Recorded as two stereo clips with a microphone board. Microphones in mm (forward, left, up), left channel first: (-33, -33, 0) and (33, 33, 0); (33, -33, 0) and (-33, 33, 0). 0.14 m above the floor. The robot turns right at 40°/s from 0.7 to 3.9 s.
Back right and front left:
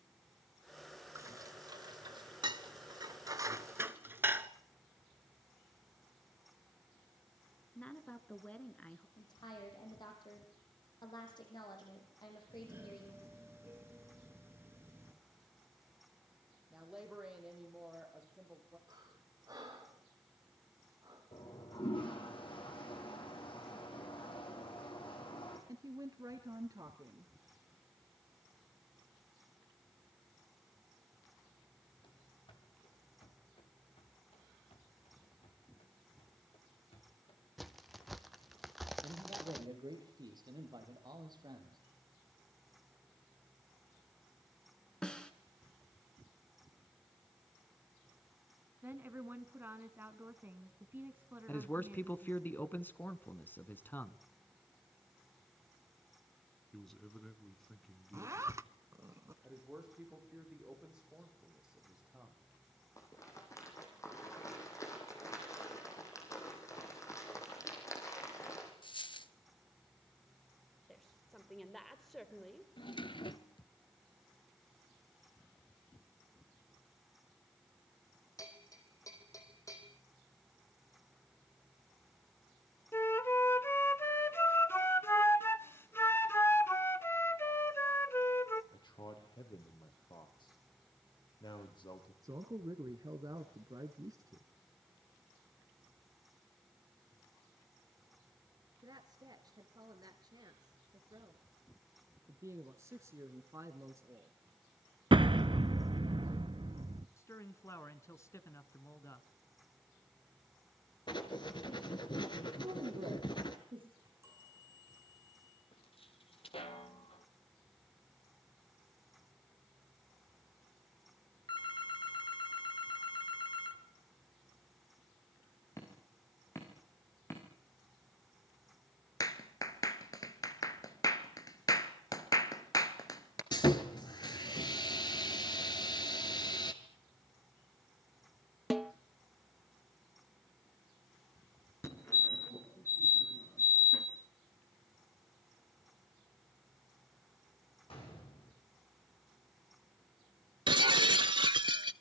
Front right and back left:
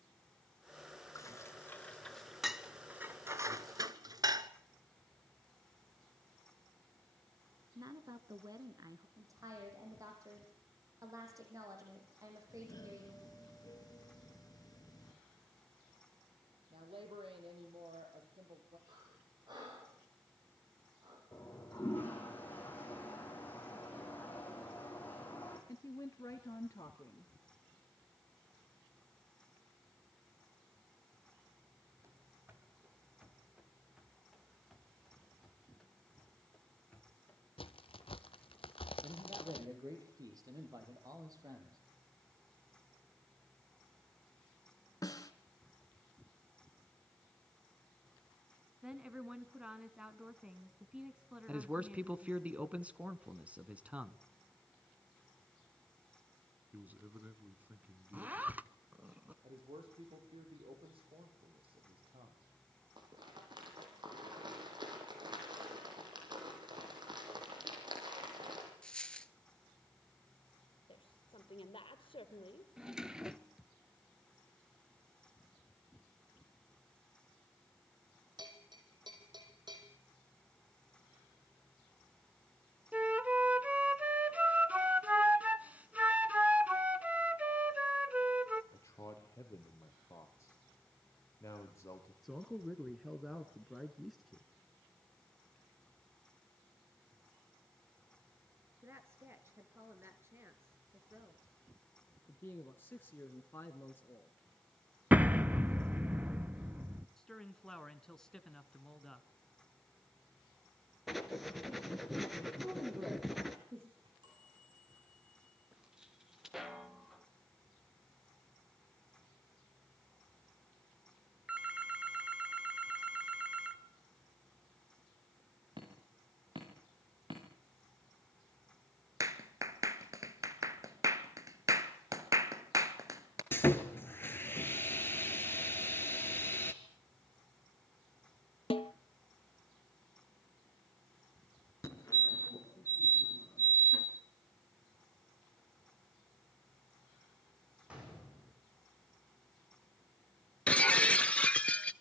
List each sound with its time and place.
1.1 s dishes clattering: 5° right, 1.2 m; by 4.5 s 105° left, 1.2 m
7.8 s a woman speaking: 155° left, 1.8 m
9.2 s a woman speaking: 170° right, 8 m
12.5 s a doorbell: 10° right, 3 m
16.7 s a woman speaking: 130° left, 6.5 m
18.9 s breathing: 100° left, 8 m
21.3 s a toilet flushing: 115° right, 6 m
25.7 s a woman speaking: 5° left, 2 m
32.0 s running footsteps: 165° right, 4.5 m; by 38.6 s 115° right, 8.5 m
37.6 s a crack: 45° right, 0.9 m
39.0 s a man speaking: 85° left, 6.5 m
45.0 s a snare drum: 60° right, 2 m
48.8 s a woman speaking: 70° left, 1.4 m
51.5 s a man speaking: 170° right, 1.3 m
56.7 s a man speaking: 150° left, 1.6 m
58.1 s a zipper: 75° left, 0.9 m
59.4 s a man speaking: 125° left, 7 m
63.0 s a rattle: 170° left, 5.5 m
68.8 s a dropped coin: 125° right, 1.0 m
70.9 s a woman speaking: 45° right, 3.5 m
72.8 s a drawer: 145° right, 1.1 m
78.4 s a bell: 175° left, 5 m
82.9 s a flute: 165° right, 0.9 m
88.7 s a man speaking: 100° right, 4.5 m
92.2 s a man speaking: 45° left, 1.8 m
98.8 s a woman speaking: 75° left, 2.5 m
102.3 s a man speaking: 10° left, 1.5 m
105.1 s an explosion: 65° left, 0.6 m
107.2 s a man speaking: 125° right, 1.7 m
111.1 s writing: 135° right, 2.5 m
112.6 s a woman speaking: 70° left, 8.5 m
113.9 s a chime: 105° left, 7.5 m
115.7 s footsteps: 145° right, 4 m; by 117.2 s 135° right, 3.5 m
121.5 s a phone ringing: 150° right, 1.5 m
125.8 s hammering: 170° left, 9 m
129.2 s a clap: 175° right, 1.7 m
133.5 s sawing: 105° right, 1.9 m
138.7 s a snare drum: 40° right, 1.0 m
141.8 s a fire alarm: 85° right, 3 m
147.9 s a gunshot: 145° right, 9.5 m
150.7 s breaking glass: 30° left, 0.7 m